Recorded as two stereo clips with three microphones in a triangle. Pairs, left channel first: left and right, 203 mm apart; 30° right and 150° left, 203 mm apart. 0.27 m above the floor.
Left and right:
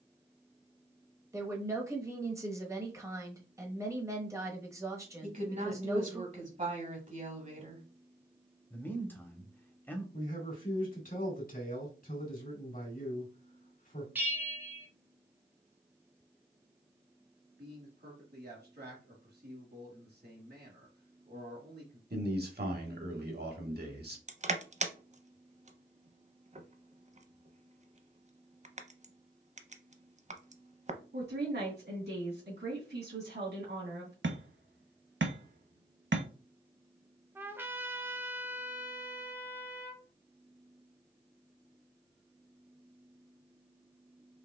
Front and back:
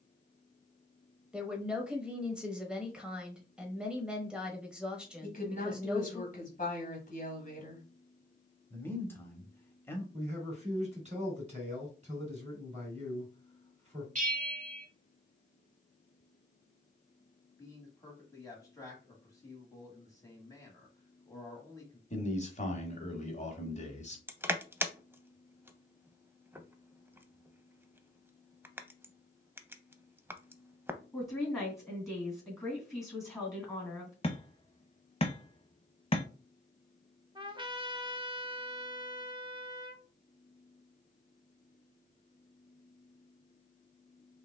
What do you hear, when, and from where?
1.3 s a woman speaking: 135° right, 1.0 m
5.2 s a woman speaking: 60° right, 2 m
8.7 s a man speaking: 25° left, 1.0 m
10.1 s a man speaking: 110° left, 2 m
14.2 s a bell: 170° right, 1.1 m
17.6 s a man speaking: 100° right, 1.6 m
22.1 s a man speaking: 75° right, 1.4 m
24.3 s crushing: 135° right, 0.5 m
31.1 s a woman speaking: 105° right, 2.5 m
34.2 s hammering: 90° right, 0.7 m
37.4 s a trumpet: 160° right, 0.7 m